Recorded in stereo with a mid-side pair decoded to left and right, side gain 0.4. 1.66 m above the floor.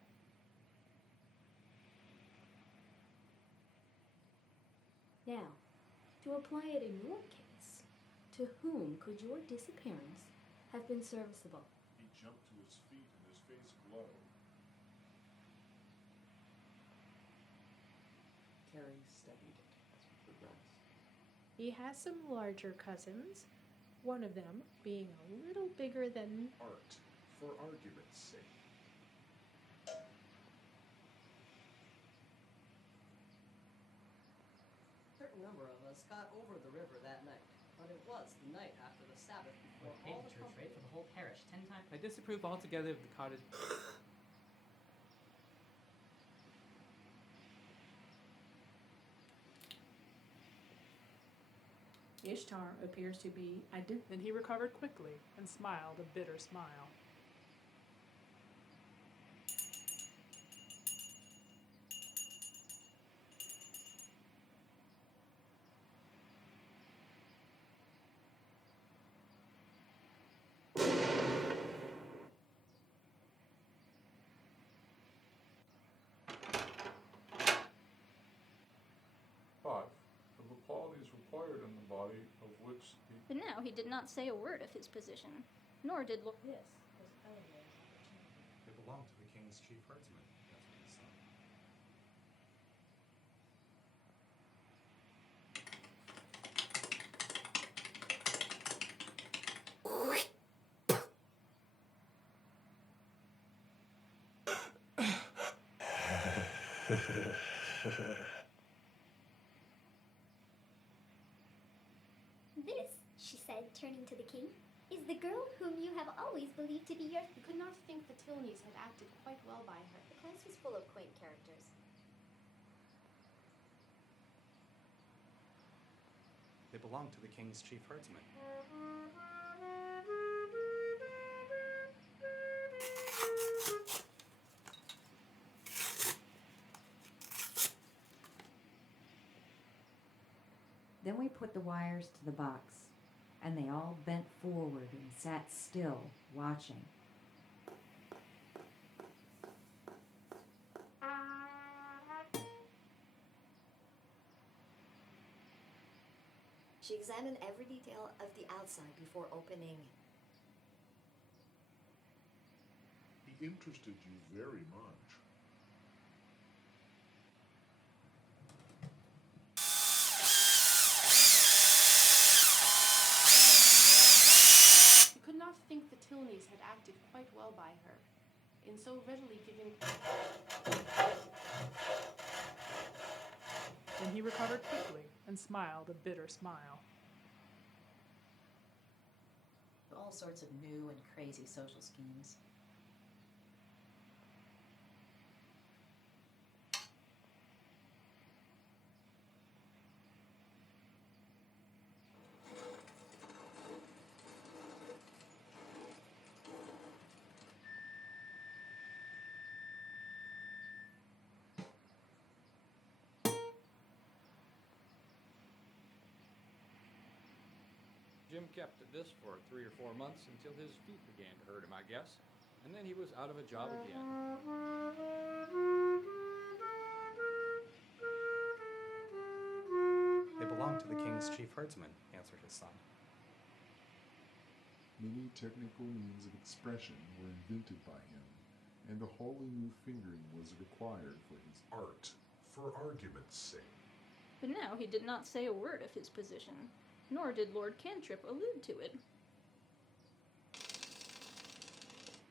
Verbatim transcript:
Now, to apply it in your case, to whom could your disappearance have been serviceable? He jumped to his feet and his face glowed. Terry studied it as we progressed. He has some larger cousins, one of them being a little bigger than... Art, for argument's sake. A certain number of us got over the river that night, but it was the night after the Sabbath before I all the church rate for the whole parish ten times. I disapprove altogether of the cottage... Ishtar appears to be ident- Then he recovered quickly and smiled a bitter smile. Five. Of the qualities required in the body of which the... But now he did not say a word of his position, nor did look... This was Eleanor's opportunity. It belonged to the king's chief herdsman, that's what he said. This, she said, turning to the king, is the girl whom you have always believed to be your... You could not think the Tilneys had acted quite well by her. The place was full of quaint characters. They belonged to the king's chief herdsman. Then we put the wires to the box, and they all bent forward and sat still, watching. She examined every detail of the outside before opening. He interested you very much. You could not think the Tilneys had acted quite well by her, in so readily giving... Then he recovered quickly and smiled a bitter smile. All sorts of new and crazy social schemes. Jim kept at this for three or four months until his feet began to hurt him, I guess. And then he was out of a job again. They belong to the king's chief herdsman, answered his son. Many technical means of expression were invented by him, and a wholly new fingering was required for his art, for argument's sake. But now he did not say a word of his position, nor did Lord Cantrip allude to it.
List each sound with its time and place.
5.3 s a woman speaking: 35° left, 1.1 m
12.0 s a man speaking: 15° left, 1.6 m
18.7 s a woman speaking: 35° left, 1.4 m
21.6 s a woman speaking: 35° right, 0.6 m
26.6 s a man speaking: 5° left, 1.2 m
29.9 s a cowbell: 55° left, 0.7 m
35.2 s a man speaking: 45° left, 1.4 m
39.8 s a man speaking: 5° right, 1.8 m
41.9 s a man speaking: 10° left, 0.7 m
43.5 s a cough: 60° right, 1.1 m
49.3 s a pop: 15° left, 1.1 m
52.2 s a woman speaking: 65° right, 0.9 m
54.1 s a woman speaking: 55° left, 0.5 m
59.5 s a bell: 60° left, 1.7 m
70.8 s an explosion: 45° right, 1.1 m
76.3 s a sliding door: 45° right, 0.6 m
79.6 s a man speaking: 10° right, 1.5 m
83.3 s a woman speaking: 25° left, 0.5 m
86.4 s a woman speaking: 50° left, 1.2 m
88.7 s a man speaking: 5° right, 1.9 m
95.5 s writing: 60° left, 1.0 m
99.8 s throat clearing: 15° right, 0.6 m
104.5 s breathing: 35° right, 0.5 m
105.8 s laughter: 40° left, 0.9 m
112.6 s a woman speaking: 25° left, 1.3 m
117.4 s a woman speaking: 60° right, 1.0 m
120.1 s a woman speaking: straight ahead, 1.7 m
126.7 s a man speaking: 45° right, 0.7 m
128.3 s a flute: 15° left, 1.0 m
132.8 s tearing paper: 20° right, 0.5 m
141.0 s a woman speaking: 40° left, 0.7 m
147.7 s dripping: 55° right, 0.6 m
151.0 s a trumpet: 65° left, 0.7 m
152.3 s a guitar: 60° left, 0.7 m
156.8 s a woman speaking: 50° right, 1.1 m
163.3 s a man speaking: 30° left, 1.4 m
168.0 s a cupboard door: 65° left, 1.7 m
169.6 s a drill: 40° right, 0.6 m
175.2 s a woman speaking: 25° right, 1.1 m
179.8 s sawing: straight ahead, 1.8 m
184.0 s a woman speaking: 30° right, 0.5 m
189.9 s a woman speaking: 65° left, 1.3 m
196.7 s sawing: 5° left, 0.9 m
202.1 s crushing: 55° left, 1.0 m
207.6 s a flute: 55° left, 0.7 m
211.6 s a snare drum: 5° right, 1.9 m
213.2 s a guitar: 5° right, 0.8 m
218.3 s a man speaking: 25° right, 0.6 m
223.5 s a flute: 10° left, 1.3 m
230.4 s a man speaking: 15° left, 0.7 m
235.0 s a man speaking: 20° left, 1.5 m
241.7 s a man speaking: 10° right, 1.8 m
244.4 s a woman speaking: 25° left, 0.5 m
250.5 s frying: 5° left, 1.2 m